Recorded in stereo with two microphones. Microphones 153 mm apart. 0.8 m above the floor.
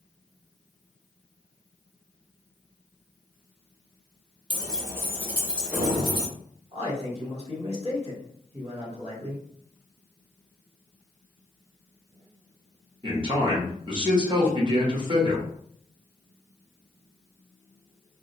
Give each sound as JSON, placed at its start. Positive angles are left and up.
{"t": 4.5, "sound": "keys jangling", "side_deg": -30, "distance_m": 0.6}
{"t": 6.7, "sound": "a man speaking", "side_deg": -45, "distance_m": 1.4}
{"t": 13.0, "sound": "a man speaking", "side_deg": -30, "distance_m": 1.1}